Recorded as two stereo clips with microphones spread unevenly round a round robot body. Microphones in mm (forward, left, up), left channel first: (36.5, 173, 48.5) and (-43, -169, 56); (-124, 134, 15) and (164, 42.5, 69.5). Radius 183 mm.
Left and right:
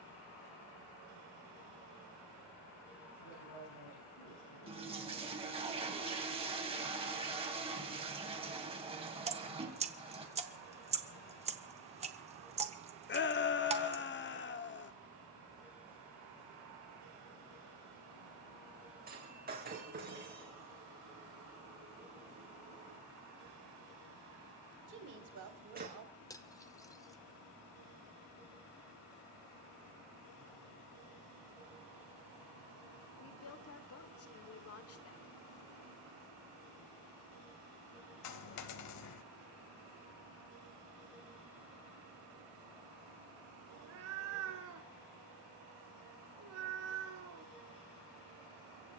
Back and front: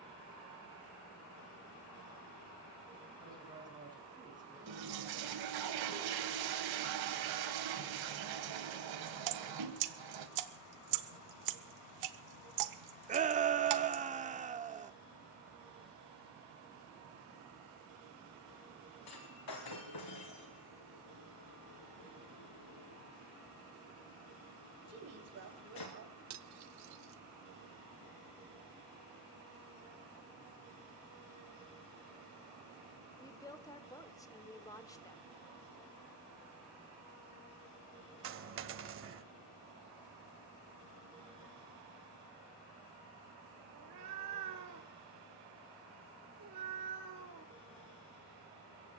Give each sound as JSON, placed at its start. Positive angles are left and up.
{"t": 3.2, "sound": "a man speaking", "azimuth_deg": 60, "distance_m": 9.5}
{"t": 4.7, "sound": "a toilet flushing", "azimuth_deg": -30, "distance_m": 1.7}
{"t": 9.3, "sound": "dripping", "azimuth_deg": -35, "distance_m": 1.0}
{"t": 13.1, "sound": "a shout", "azimuth_deg": 50, "distance_m": 0.8}
{"t": 19.1, "sound": "breaking glass", "azimuth_deg": -170, "distance_m": 3.0}
{"t": 24.9, "sound": "a woman speaking", "azimuth_deg": -70, "distance_m": 3.0}
{"t": 26.3, "sound": "cutlery clinking", "azimuth_deg": 0, "distance_m": 0.7}
{"t": 33.2, "sound": "a woman speaking", "azimuth_deg": 100, "distance_m": 1.0}
{"t": 38.2, "sound": "a dropped coin", "azimuth_deg": 35, "distance_m": 0.8}
{"t": 43.7, "sound": "a cat meowing", "azimuth_deg": -55, "distance_m": 0.7}